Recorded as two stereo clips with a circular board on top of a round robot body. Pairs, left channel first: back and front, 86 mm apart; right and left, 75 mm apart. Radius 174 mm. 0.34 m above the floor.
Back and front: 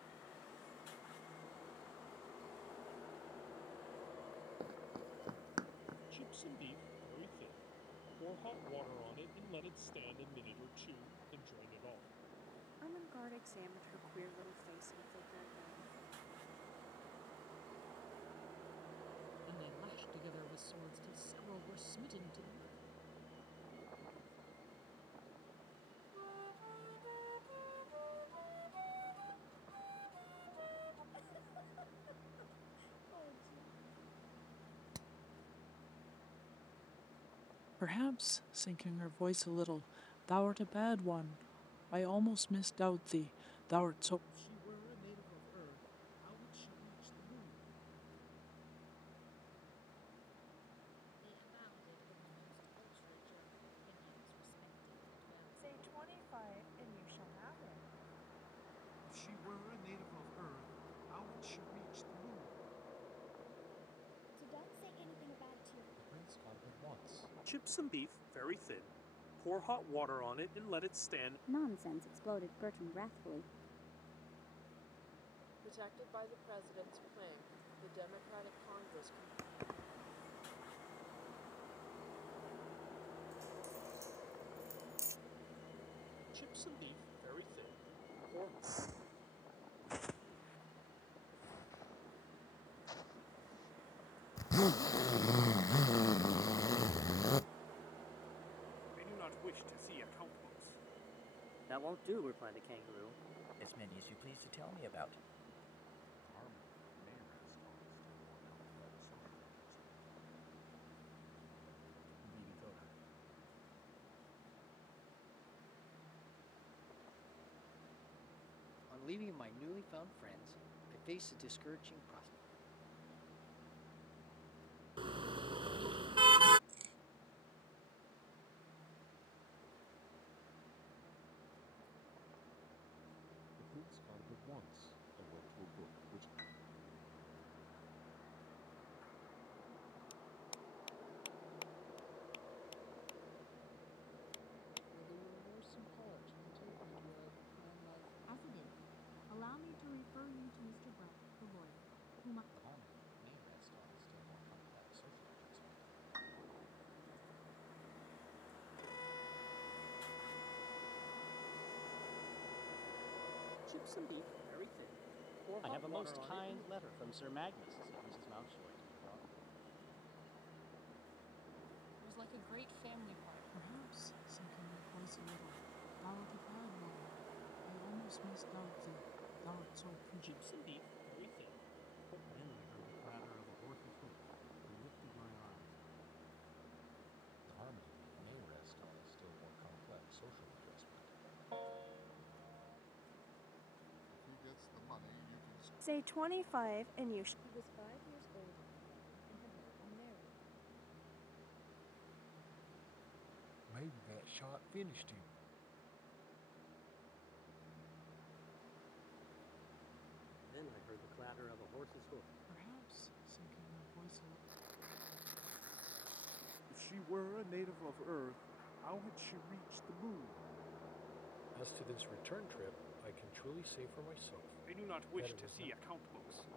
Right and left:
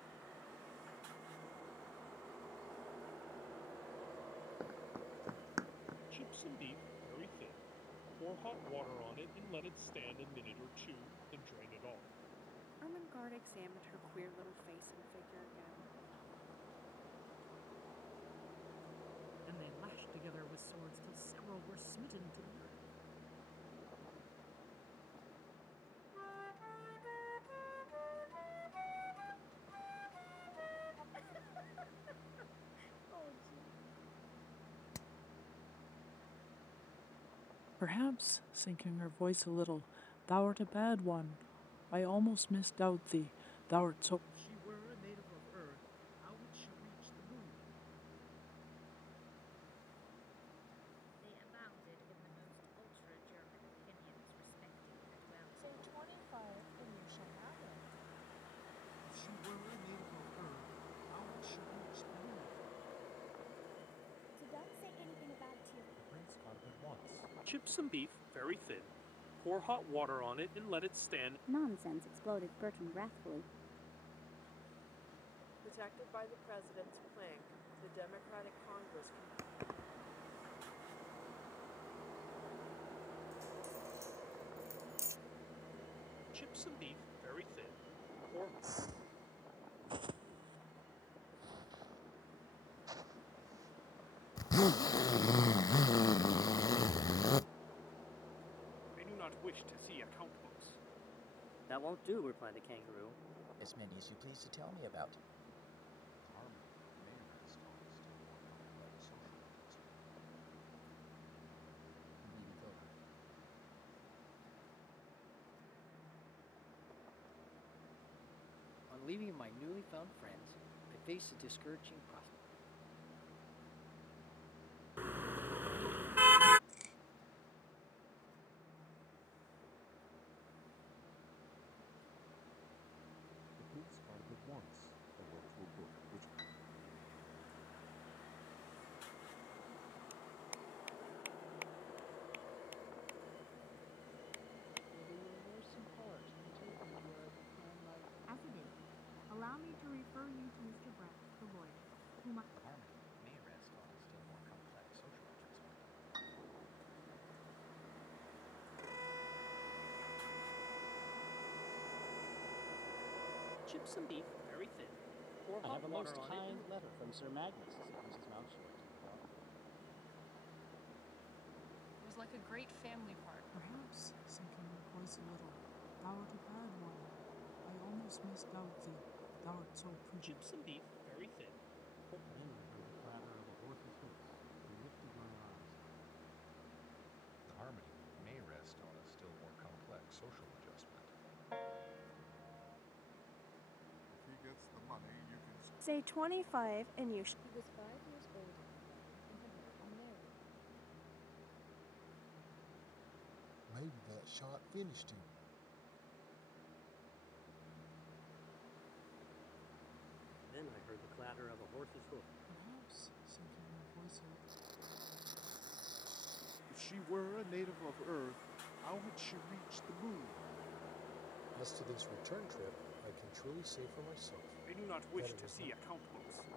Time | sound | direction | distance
4.6 | running footsteps | 10° left | ?
6.1 | a man speaking | 160° right | ?
12.8 | a woman speaking | 40° left | ?
19.4 | a man speaking | 30° left | ?
26.1 | a flute | 10° left | ?
31.1 | a giggle | 165° right | ?
35.0 | hammering | 40° right | ?
37.8 | a woman speaking | 105° right | ?
44.3 | a man speaking | 165° left | ?
51.2 | a woman speaking | 155° right | ?
55.6 | a woman speaking | 65° left | ?
59.1 | a man speaking | 90° right | ?
64.4 | a woman speaking | 150° right | ?
66.0 | a man speaking | 30° right | ?
67.5 | a man speaking | 140° left | ?
71.5 | a woman speaking | 140° left | ?
75.6 | a woman speaking | 30° right | ?
79.4 | keys jangling | 50° left | ?
86.3 | a man speaking | 15° left | ?
88.6 | footsteps | 45° left | ?
94.4 | a zipper | 130° right | ?
99.0 | a man speaking | 140° right | ?
101.7 | a man speaking | 45° right | ?
103.6 | a man speaking | 115° left | ?
106.2 | a man speaking | 120° right | ?
112.2 | a man speaking | 60° left | ?
118.9 | a man speaking | 120° right | ?
125.0 | a car horn | 25° left | ?
126.7 | a crack | 5° left | ?
133.6 | a man speaking | 40° left | ?
136.4 | a piano | 120° right | ?
140.1 | a clap | 155° left | ?
144.9 | a woman speaking | 160° right | ?
148.3 | a woman speaking | 155° left | ?
152.5 | a man speaking | 15° right | ?
156.1 | a piano | 60° left | ?
158.8 | a violin | 135° left | ?
163.7 | a man speaking | 5° right | ?
165.6 | a man speaking | 85° left | ?
172.0 | a woman speaking | 10° left | ?
173.5 | a woman speaking | 135° right | ?
180.2 | a man speaking | 170° left | ?
182.3 | a man speaking | 115° left | ?
187.5 | a man speaking | 5° left | ?
191.5 | a piano | 15° left | ?
194.1 | a man speaking | 145° left | ?
195.8 | a woman speaking | 50° left | ?
197.4 | a woman speaking | 125° right | ?
203.7 | a man speaking | 70° left | ?
210.5 | a man speaking | 140° right | ?
212.5 | a woman speaking | 100° left | ?
214.5 | tearing paper | 75° left | ?
216.7 | a man speaking | 15° right | ?
221.6 | a man speaking | 110° left | ?
224.7 | a man speaking | 60° right | ?